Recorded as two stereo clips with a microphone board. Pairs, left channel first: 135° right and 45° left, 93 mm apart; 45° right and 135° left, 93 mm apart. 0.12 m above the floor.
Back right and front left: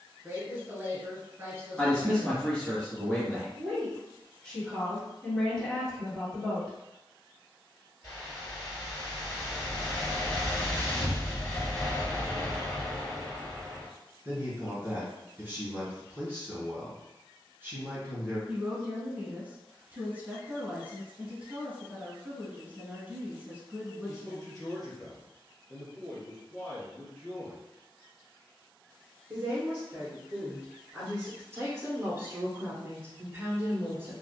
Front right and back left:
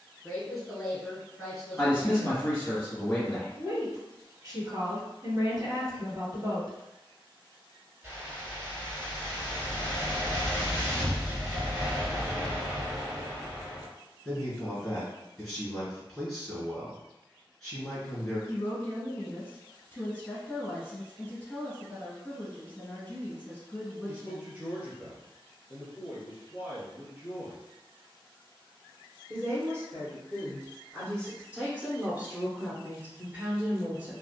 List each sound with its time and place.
0.2 s a woman speaking: 40° left, 1.3 m
1.8 s a man speaking: 60° right, 1.7 m
3.6 s a woman speaking: 145° left, 1.9 m
8.0 s a whoosh: 175° right, 2.0 m
14.2 s a man speaking: 40° left, 1.5 m
18.5 s a woman speaking: 5° right, 1.1 m
24.1 s a man speaking: 160° right, 1.7 m
29.3 s a woman speaking: 100° left, 1.4 m
31.5 s a woman speaking: 80° left, 1.2 m